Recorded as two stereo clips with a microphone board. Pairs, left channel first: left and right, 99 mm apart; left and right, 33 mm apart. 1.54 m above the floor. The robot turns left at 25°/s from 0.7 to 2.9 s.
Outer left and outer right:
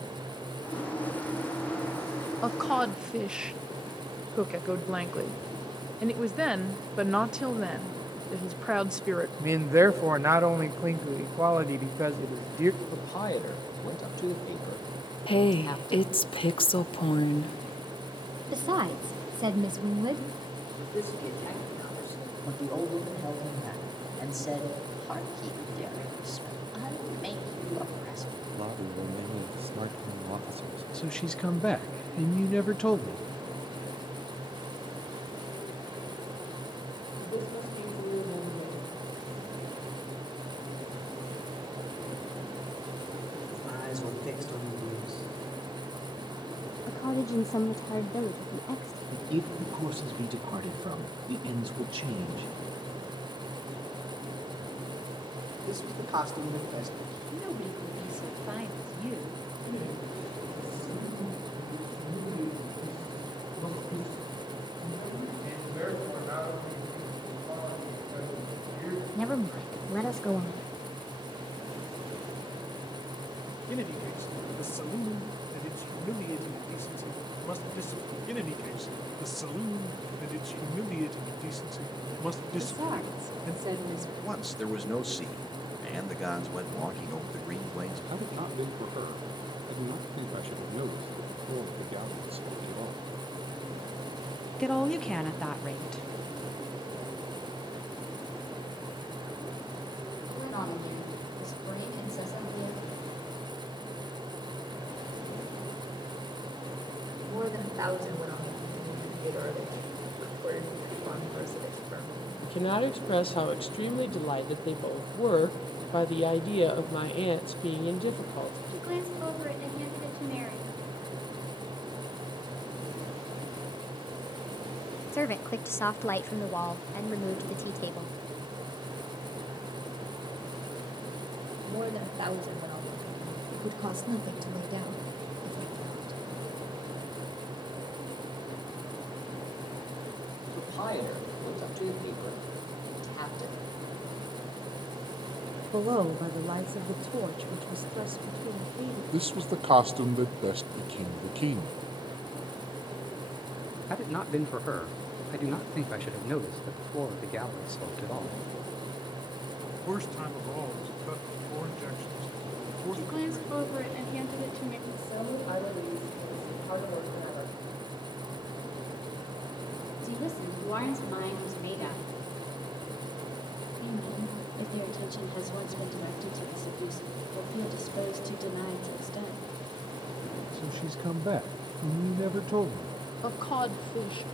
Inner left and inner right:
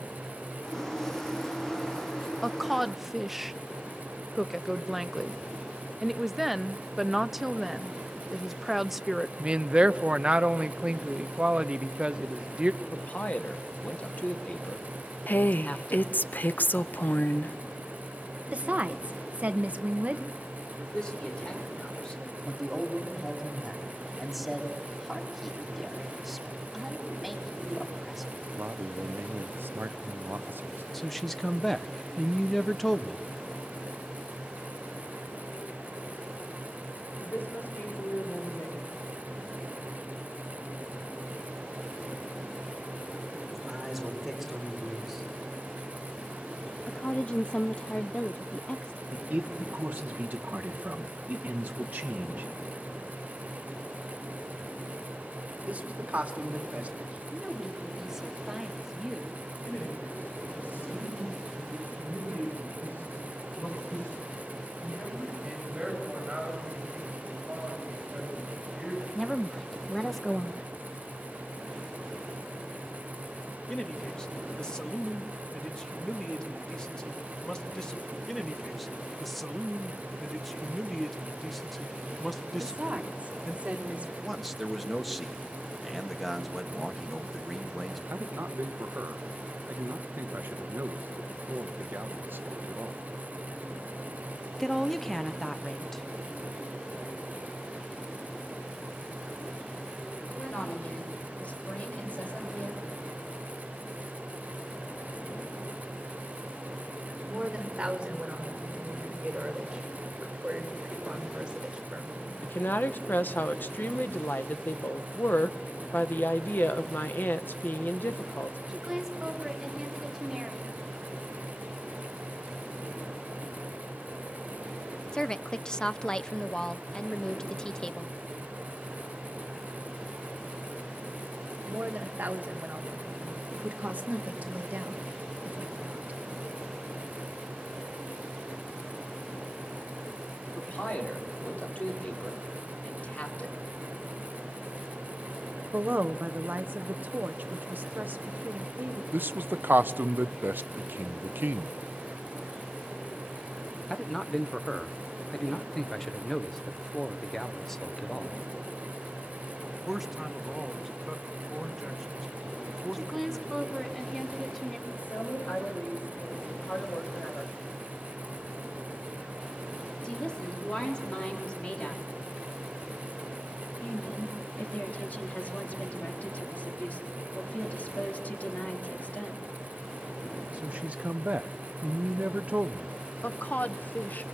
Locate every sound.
2.4 s a woman speaking: 5° left (ahead or behind), 0.6 m; by 9.3 s 5° right (ahead or behind), 0.6 m
9.4 s a man speaking: 30° right (ahead or behind), 0.8 m
12.8 s a man speaking: 40° left (ahead or behind), 1.2 m
15.3 s a woman speaking: 60° left (ahead or behind), 0.8 m
18.5 s a woman speaking: 45° right (ahead or behind), 1.5 m
20.8 s a man speaking: 25° left (ahead or behind), 5.5 m
22.4 s a man speaking: centre (ahead or behind), 4.5 m
28.6 s a man speaking: 80° right, 0.8 m
30.9 s a man speaking: 5° left (ahead or behind), 0.6 m
37.2 s a woman speaking: 70° left (ahead or behind), 7 m
43.5 s a man speaking: 5° right (ahead or behind), 6.5 m
46.9 s a woman speaking: 35° left (ahead or behind), 0.5 m
49.1 s a man speaking: 50° right (ahead or behind), 1.6 m
55.7 s a man speaking: 45° right (ahead or behind), 3 m
57.3 s a woman speaking: 15° right (ahead or behind), 2.5 m
59.6 s a man speaking: 70° left (ahead or behind), 9 m
65.4 s a man speaking: 15° right (ahead or behind), 8.5 m
69.2 s a woman speaking: 10° left (ahead or behind), 1.1 m
73.7 s a man speaking: 25° left (ahead or behind), 2 m
78.3 s a man speaking: centre (ahead or behind), 1.6 m
82.6 s a woman speaking: 45° right (ahead or behind), 3 m
84.2 s a man speaking: centre (ahead or behind), 1.8 m
88.1 s a man speaking: 80° right, 1.2 m
94.6 s a woman speaking: 10° left (ahead or behind), 0.8 m
100.3 s a woman speaking: 40° left (ahead or behind), 6 m
107.2 s a woman speaking: 30° right (ahead or behind), 5.5 m
112.4 s a woman speaking: 70° left (ahead or behind), 1.2 m
118.7 s a woman speaking: 15° right (ahead or behind), 4 m
125.1 s a woman speaking: 25° left (ahead or behind), 0.7 m
131.7 s a woman speaking: 65° right (ahead or behind), 2.0 m
133.5 s a woman speaking: 55° right (ahead or behind), 2 m
140.5 s a man speaking: 45° left (ahead or behind), 4 m
145.7 s a woman speaking: 65° right (ahead or behind), 1.0 m
149.1 s a man speaking: 70° right (ahead or behind), 0.7 m
153.9 s a man speaking: 10° left (ahead or behind), 1.0 m
159.8 s a man speaking: 5° right (ahead or behind), 1.7 m
162.9 s a woman speaking: 10° left (ahead or behind), 3.5 m
164.9 s a woman speaking: 80° left, 7.5 m
170.0 s a woman speaking: 30° left (ahead or behind), 4 m
173.8 s a woman speaking: 50° left (ahead or behind), 4 m
180.5 s a man speaking: 50° right (ahead or behind), 0.7 m
183.2 s a woman speaking: 55° left (ahead or behind), 1.1 m